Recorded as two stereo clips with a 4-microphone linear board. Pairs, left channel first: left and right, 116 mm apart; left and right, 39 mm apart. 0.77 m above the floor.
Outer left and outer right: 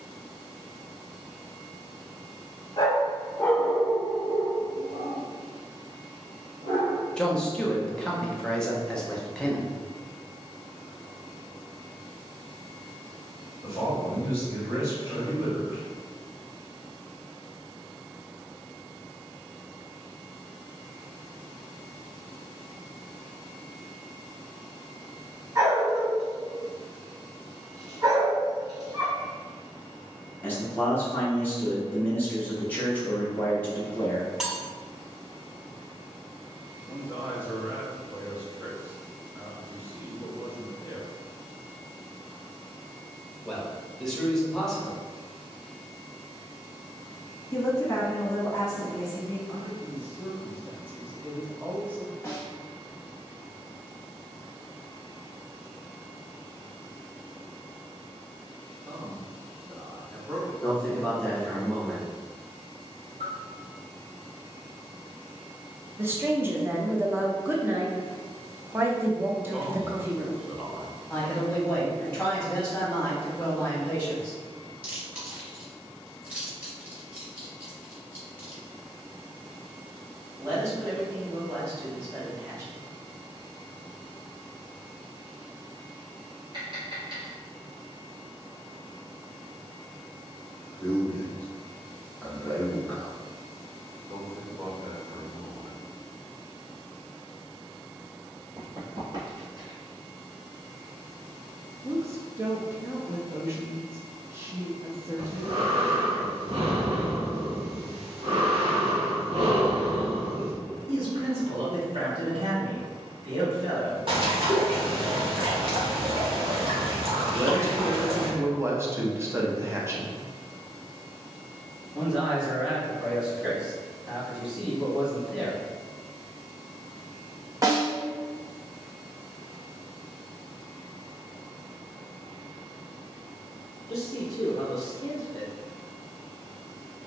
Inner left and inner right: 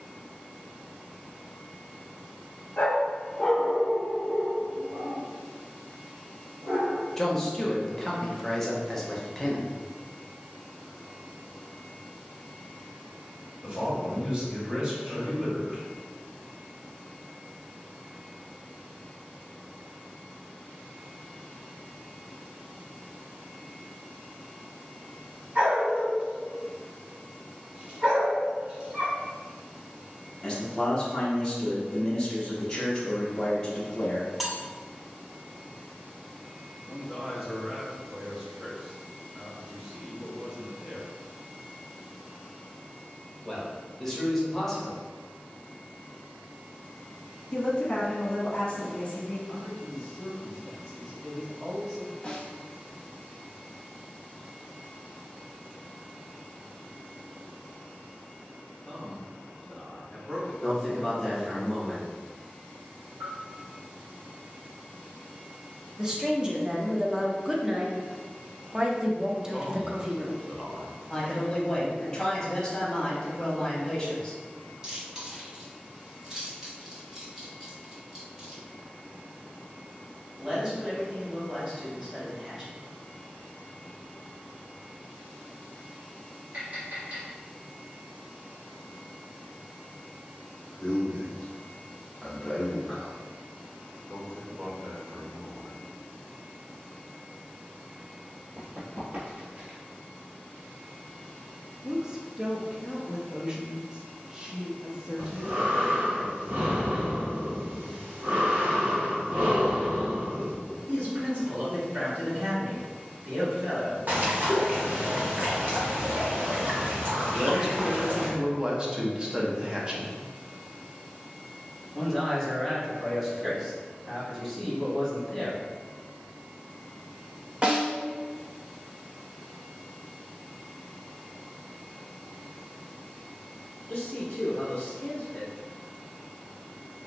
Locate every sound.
2.8 s a dog barking: 45° left (ahead or behind), 0.7 m; by 7.0 s 75° right (ahead or behind), 1.8 m
7.2 s a man speaking: 10° left (ahead or behind), 0.7 m
13.6 s a man speaking: 30° right (ahead or behind), 1.7 m
25.6 s a dog barking: 35° right (ahead or behind), 1.2 m
30.4 s a man speaking: 15° left (ahead or behind), 0.6 m
34.4 s cutlery clinking: 5° right (ahead or behind), 0.6 m
36.9 s a man speaking: 20° right (ahead or behind), 0.7 m
43.5 s a man speaking: 5° left (ahead or behind), 0.8 m
47.5 s a woman speaking: 25° left (ahead or behind), 0.9 m
49.5 s a man speaking: 15° right (ahead or behind), 1.2 m
52.2 s a snare drum: 25° left (ahead or behind), 0.9 m
58.9 s a man speaking: 25° right (ahead or behind), 1.9 m
60.6 s a man speaking: 10° left (ahead or behind), 0.9 m
63.2 s a bell: 70° right (ahead or behind), 1.5 m
66.0 s a woman speaking: 20° right (ahead or behind), 0.5 m
69.5 s a man speaking: 5° right (ahead or behind), 0.6 m
71.1 s a man speaking: 10° left (ahead or behind), 0.8 m
74.8 s chewing: 15° right (ahead or behind), 1.3 m
80.4 s a man speaking: 30° right (ahead or behind), 1.9 m
86.5 s tapping: 45° right (ahead or behind), 1.5 m
90.8 s a man speaking: 15° left (ahead or behind), 0.8 m
94.1 s a man speaking: 55° right (ahead or behind), 1.9 m
98.6 s running footsteps: 40° right (ahead or behind), 1.6 m
101.8 s a woman speaking: 25° right (ahead or behind), 0.6 m
105.2 s breathing: 70° right (ahead or behind), 1.2 m
110.9 s a man speaking: 60° right (ahead or behind), 1.4 m
114.1 s a bird: 55° right (ahead or behind), 1.1 m
117.3 s a man speaking: 25° right (ahead or behind), 0.5 m
121.9 s a man speaking: 5° right (ahead or behind), 1.3 m
127.6 s a snare drum: 35° right (ahead or behind), 0.8 m
133.9 s a man speaking: 35° left (ahead or behind), 0.6 m